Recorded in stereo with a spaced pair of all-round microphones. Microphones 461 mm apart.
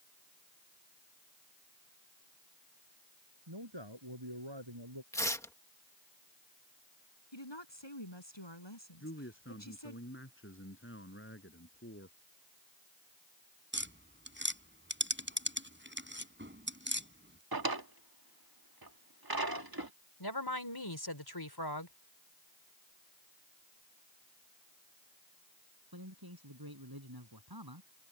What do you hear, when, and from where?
3.5 s a man speaking: 65° right (ahead or behind); by 5.0 s 70° right (ahead or behind)
5.1 s tearing paper: 5° left (ahead or behind)
7.3 s a woman speaking: 70° left (ahead or behind)
9.0 s a man speaking: 25° left (ahead or behind)
13.7 s tapping: 25° right (ahead or behind)
17.5 s a drawer: 50° right (ahead or behind)
20.2 s a woman speaking: 55° left (ahead or behind)
25.9 s a man speaking: 50° right (ahead or behind)